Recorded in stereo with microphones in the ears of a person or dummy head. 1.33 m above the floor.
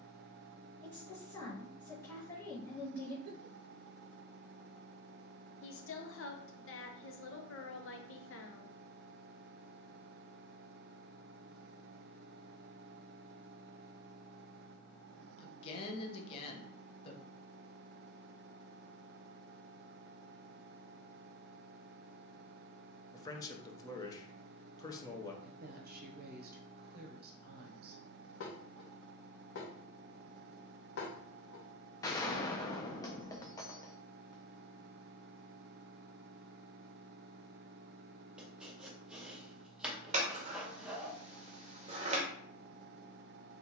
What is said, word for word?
It's the son, said Catherine, and indeed it would be. He still hoped that his little girl might be found. Again and again, the For friendship to flourish, personal what? At that she raised her clearest eyes.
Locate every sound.
0.8 s a woman speaking: 25° left (ahead or behind), 2 m
3.2 s a giggle: 55° right (ahead or behind), 0.6 m
5.6 s a woman speaking: 65° left (ahead or behind), 0.8 m
15.4 s a woman speaking: 30° left (ahead or behind), 0.7 m
23.1 s a man speaking: 15° left (ahead or behind), 0.8 m
25.4 s a woman speaking: 45° right (ahead or behind), 0.7 m
28.4 s dishes clattering: 65° left (ahead or behind), 1.1 m
32.0 s a gunshot: 20° left (ahead or behind), 0.5 m
38.4 s chopping: 10° right (ahead or behind), 0.7 m
40.1 s scissors: 30° right (ahead or behind), 0.8 m